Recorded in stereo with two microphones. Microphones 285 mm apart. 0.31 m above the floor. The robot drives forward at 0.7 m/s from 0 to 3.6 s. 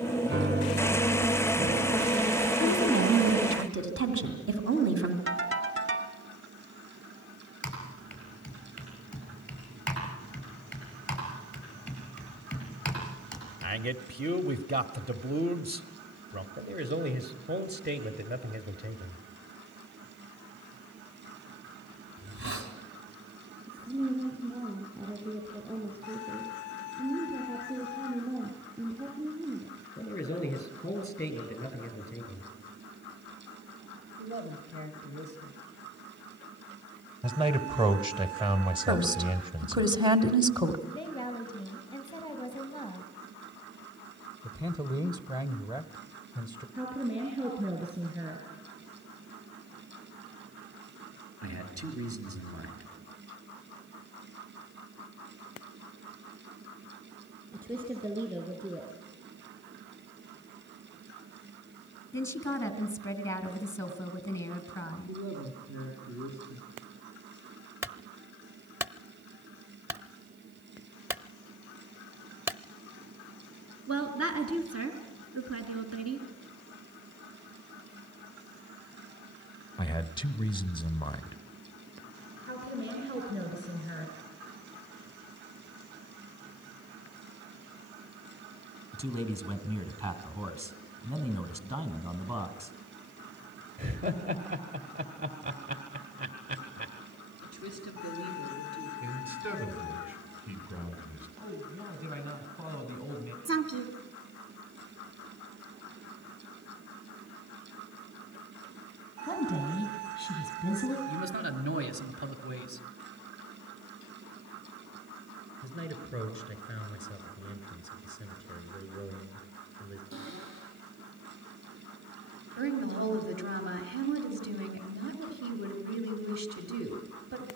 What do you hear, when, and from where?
0.3 s a piano: 50° right (ahead or behind), 1.1 m; by 2.5 s 20° right (ahead or behind), 2.5 m
2.6 s a woman speaking: 55° right (ahead or behind), 2.5 m
5.3 s a ringtone: 55° right (ahead or behind), 1.7 m
7.6 s typing on a keyboard: 5° left (ahead or behind), 6 m
13.6 s a man speaking: 35° right (ahead or behind), 1.1 m
16.6 s a man speaking: 35° right (ahead or behind), 1.1 m
22.2 s a hiss: 50° right (ahead or behind), 2.5 m
23.7 s a woman speaking: 20° right (ahead or behind), 5.5 m
30.0 s a man speaking: 15° left (ahead or behind), 6 m
34.2 s a man speaking: 25° right (ahead or behind), 1.8 m
37.2 s a man speaking: 20° right (ahead or behind), 1.4 m
38.9 s a woman speaking: 15° right (ahead or behind), 1.6 m
40.9 s a woman speaking: 20° left (ahead or behind), 2 m
44.4 s a man speaking: 15° right (ahead or behind), 1.0 m
46.8 s a woman speaking: 20° right (ahead or behind), 4.5 m
51.4 s a man speaking: 60° right (ahead or behind), 4 m
57.5 s a woman speaking: 15° right (ahead or behind), 4.5 m
62.1 s a woman speaking: 10° left (ahead or behind), 2.5 m
65.1 s a man speaking: 60° right (ahead or behind), 3.5 m
67.8 s a clunk: 10° right (ahead or behind), 0.5 m
73.9 s a woman speaking: 65° right (ahead or behind), 3.5 m
79.8 s a man speaking: 20° left (ahead or behind), 0.9 m
82.5 s a woman speaking: 45° right (ahead or behind), 3.5 m
88.9 s a man speaking: 25° right (ahead or behind), 2.5 m
93.8 s laughter: 30° right (ahead or behind), 1.4 m
97.4 s a woman speaking: 75° right (ahead or behind), 5.5 m
99.0 s a man speaking: 5° right (ahead or behind), 3.5 m
101.4 s a man speaking: 30° right (ahead or behind), 3 m
103.5 s a woman speaking: 65° right (ahead or behind), 2 m
109.3 s a woman speaking: 15° left (ahead or behind), 2.5 m
111.1 s a man speaking: 50° right (ahead or behind), 1.8 m
115.6 s a man speaking: 50° right (ahead or behind), 3.5 m
120.1 s a cupboard door: 50° right (ahead or behind), 5 m
122.6 s a woman speaking: 50° right (ahead or behind), 2 m